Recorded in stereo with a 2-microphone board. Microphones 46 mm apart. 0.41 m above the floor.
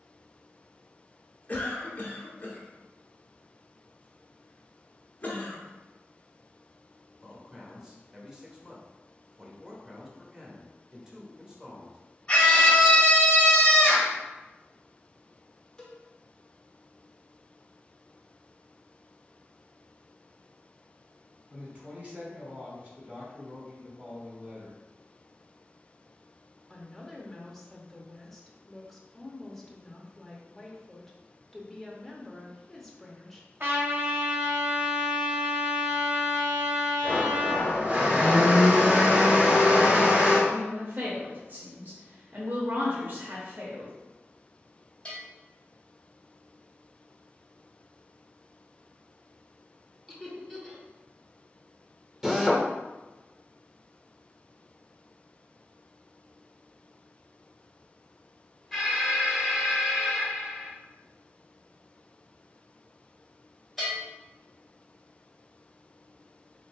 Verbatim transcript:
twelve crowns every six months. twenty-four crowns per annum in two installments. On the twenty-second of August, the doctor wrote me the following letter. Another mouse of the West looks almost enough like Whitefoot to be a member of his branch. You have failed, it seems, and Will Rogers had failed.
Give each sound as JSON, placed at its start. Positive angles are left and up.
{"t": 1.5, "sound": "a cough", "side_deg": 35, "distance_m": 1.6}
{"t": 7.2, "sound": "a man speaking", "side_deg": -15, "distance_m": 1.0}
{"t": 12.3, "sound": "a scream", "side_deg": 25, "distance_m": 1.6}
{"t": 15.8, "sound": "a cowbell", "side_deg": 15, "distance_m": 1.1}
{"t": 21.5, "sound": "a man speaking", "side_deg": -30, "distance_m": 1.4}
{"t": 26.7, "sound": "a woman speaking", "side_deg": 5, "distance_m": 0.8}
{"t": 33.6, "sound": "a trumpet", "side_deg": -50, "distance_m": 0.9}
{"t": 37.0, "sound": "a blender", "side_deg": -35, "distance_m": 1.7}
{"t": 40.5, "sound": "a woman speaking", "side_deg": -45, "distance_m": 1.0}
{"t": 45.0, "sound": "a bell", "side_deg": 20, "distance_m": 1.6}
{"t": 50.1, "sound": "laughter", "side_deg": 0, "distance_m": 1.0}
{"t": 52.2, "sound": "a drill", "side_deg": -10, "distance_m": 0.7}
{"t": 58.7, "sound": "an alarm", "side_deg": 5, "distance_m": 1.1}
{"t": 63.8, "sound": "a bell", "side_deg": 0, "distance_m": 2.0}